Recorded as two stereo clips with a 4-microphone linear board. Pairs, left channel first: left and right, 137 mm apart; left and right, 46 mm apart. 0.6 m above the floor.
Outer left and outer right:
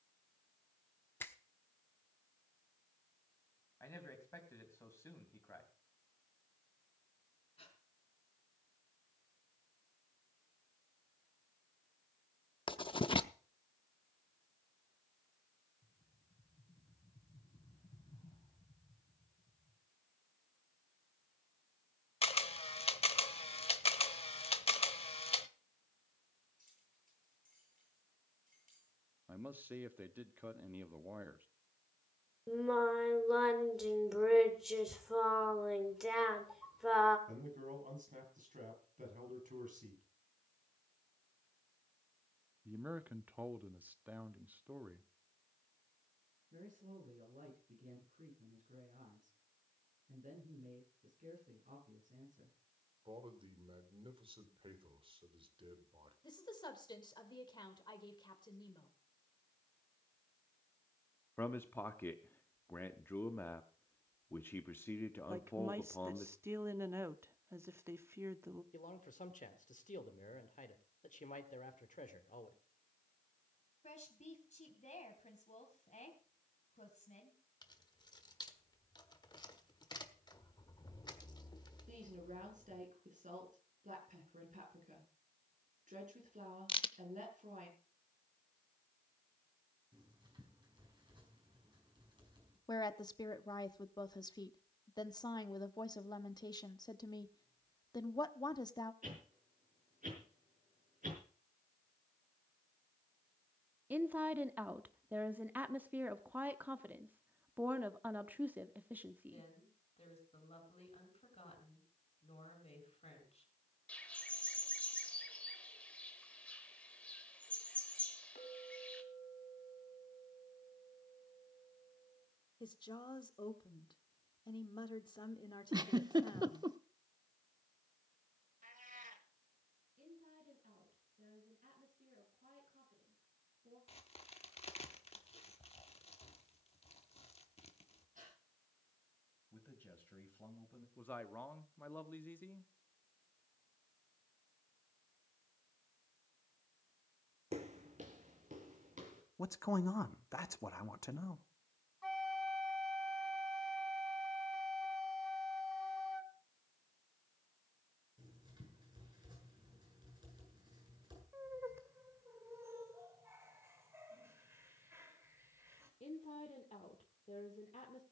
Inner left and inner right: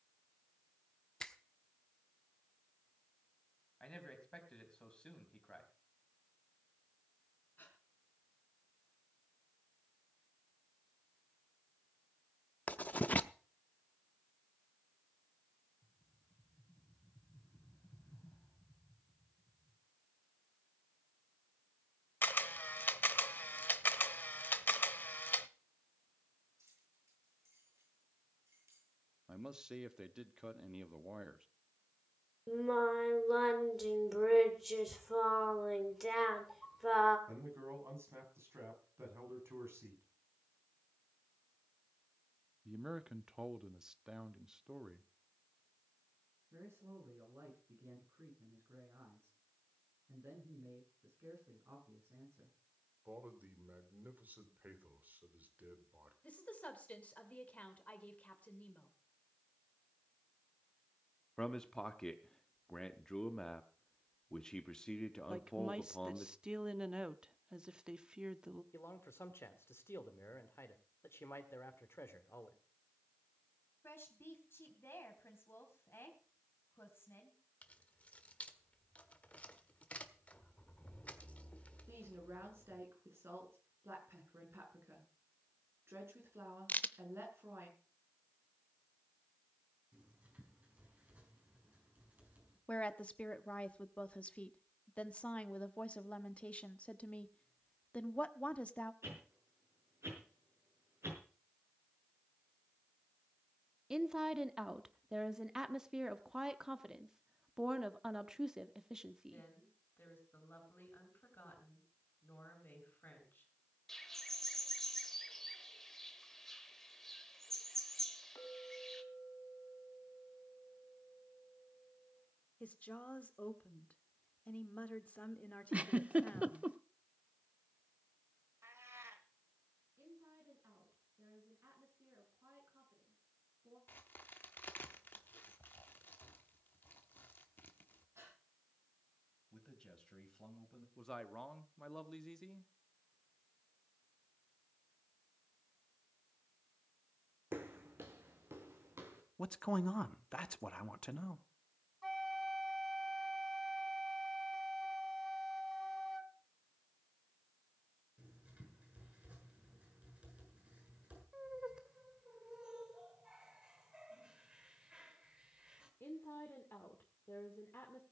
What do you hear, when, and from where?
1.2 s a finger snap: 15° left (ahead or behind), 1.1 m
3.8 s a man speaking: 20° left (ahead or behind), 3.5 m
7.6 s breathing: 45° left (ahead or behind), 4 m
12.7 s writing: 35° left (ahead or behind), 0.6 m
15.8 s a rattle: 35° left (ahead or behind), 5 m
22.2 s a camera shutter: 45° left (ahead or behind), 0.6 m
26.6 s keys jangling: 85° right, 9.5 m
29.3 s a man speaking: 15° right (ahead or behind), 0.8 m
32.5 s singing: 5° right (ahead or behind), 2.5 m
37.3 s a man speaking: 75° right (ahead or behind), 5.5 m
42.6 s a man speaking: 15° right (ahead or behind), 0.6 m
46.5 s a man speaking: 70° right (ahead or behind), 9 m
53.0 s a man speaking: 40° right (ahead or behind), 2.5 m
56.2 s a woman speaking: 30° left (ahead or behind), 2.5 m
61.4 s a man speaking: 15° left (ahead or behind), 0.8 m
65.3 s a woman speaking: 20° right (ahead or behind), 0.7 m
68.7 s a man speaking: 65° left (ahead or behind), 1.7 m
73.8 s a woman speaking: 55° left (ahead or behind), 3.5 m
77.6 s keys jangling: 30° left (ahead or behind), 1.4 m
81.9 s a woman speaking: 70° right (ahead or behind), 6 m
86.7 s a crack: 40° left (ahead or behind), 0.7 m
89.9 s writing: 35° right (ahead or behind), 5.5 m
92.7 s a woman speaking: 30° left (ahead or behind), 0.9 m
99.0 s a whoosh: 80° right, 6 m
103.9 s a woman speaking: 15° right (ahead or behind), 0.8 m
109.3 s a woman speaking: 50° left (ahead or behind), 5.5 m
113.9 s a bird: 10° left (ahead or behind), 1.6 m
118.3 s a clink: 80° left, 2.5 m
122.6 s a woman speaking: 35° left (ahead or behind), 1.3 m
125.7 s a giggle: 30° right (ahead or behind), 0.6 m
128.6 s a cat meowing: 80° right, 1.6 m
130.0 s a woman speaking: 85° right, 8 m
133.9 s a crack: 45° left (ahead or behind), 1.1 m
138.2 s breathing: 75° right (ahead or behind), 6 m
139.5 s a man speaking: 15° left (ahead or behind), 3.5 m
141.0 s a man speaking: 10° left (ahead or behind), 0.7 m
147.5 s footsteps: 50° right (ahead or behind), 1.4 m; by 149.2 s 70° right (ahead or behind), 3.5 m
149.4 s a man speaking: 20° left (ahead or behind), 0.6 m
152.0 s a flute: 5° left (ahead or behind), 1.5 m
158.2 s writing: 35° right (ahead or behind), 8 m
161.3 s laughter: 20° right (ahead or behind), 2 m
166.0 s a woman speaking: 55° left (ahead or behind), 2.0 m